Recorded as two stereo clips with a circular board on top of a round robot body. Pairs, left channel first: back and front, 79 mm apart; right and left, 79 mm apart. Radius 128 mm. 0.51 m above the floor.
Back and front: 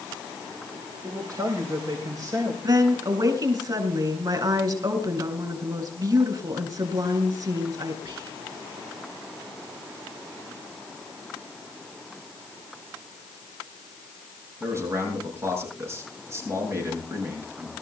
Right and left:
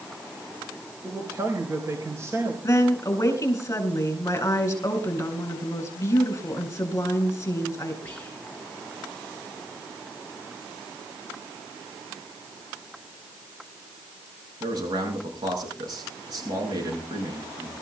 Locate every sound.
1.0 s a man speaking: 35° left, 3.5 m
2.6 s a woman speaking: 35° right, 4.5 m
8.1 s whispering: 20° right, 7 m
14.6 s a man speaking: 55° left, 7 m